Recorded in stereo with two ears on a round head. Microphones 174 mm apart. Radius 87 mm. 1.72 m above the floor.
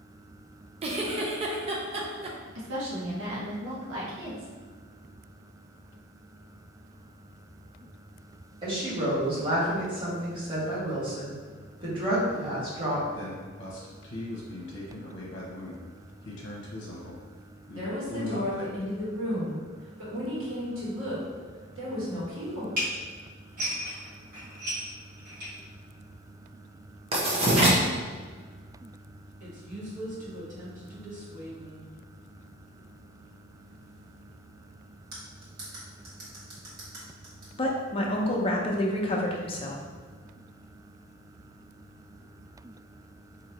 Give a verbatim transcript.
Especially a man with look like his. As she rose, laughing at something said by Wilson, the drug glass dropped. Then, whilst P was being taken away by the woman, he turned to his uncle. There was the door into the room, but when he came to look, there was no keyhole. It's useless to attempt to dissuade me. But my uncle rapidly recovered himself.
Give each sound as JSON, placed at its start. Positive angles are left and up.
{"t": 0.8, "sound": "a giggle", "side_deg": -30, "distance_m": 0.5}
{"t": 2.5, "sound": "a woman speaking", "side_deg": -70, "distance_m": 1.0}
{"t": 8.6, "sound": "a woman speaking", "side_deg": -25, "distance_m": 1.6}
{"t": 13.2, "sound": "a man speaking", "side_deg": 55, "distance_m": 0.9}
{"t": 17.8, "sound": "a woman speaking", "side_deg": -75, "distance_m": 1.4}
{"t": 22.8, "sound": "dishes clattering", "side_deg": -45, "distance_m": 1.4}
{"t": 27.1, "sound": "writing", "side_deg": -30, "distance_m": 0.9}
{"t": 29.4, "sound": "a woman speaking", "side_deg": -40, "distance_m": 1.3}
{"t": 35.1, "sound": "cutlery clinking", "side_deg": -55, "distance_m": 1.6}
{"t": 37.6, "sound": "a woman speaking", "side_deg": 30, "distance_m": 0.6}